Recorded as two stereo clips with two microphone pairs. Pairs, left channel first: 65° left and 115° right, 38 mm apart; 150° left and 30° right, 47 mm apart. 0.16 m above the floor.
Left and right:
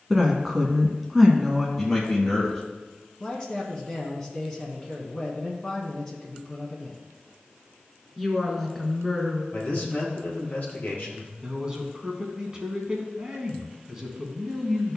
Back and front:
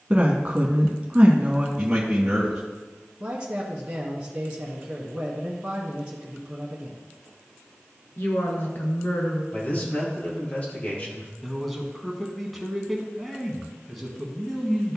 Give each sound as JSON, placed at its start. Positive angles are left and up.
{"t": 0.1, "sound": "a woman speaking", "azimuth_deg": -30, "distance_m": 1.1}
{"t": 1.8, "sound": "a man speaking", "azimuth_deg": 25, "distance_m": 1.7}
{"t": 3.2, "sound": "a man speaking", "azimuth_deg": 25, "distance_m": 1.2}
{"t": 8.2, "sound": "a woman speaking", "azimuth_deg": 150, "distance_m": 1.5}
{"t": 9.5, "sound": "a man speaking", "azimuth_deg": 105, "distance_m": 3.0}
{"t": 11.4, "sound": "a man speaking", "azimuth_deg": -120, "distance_m": 1.4}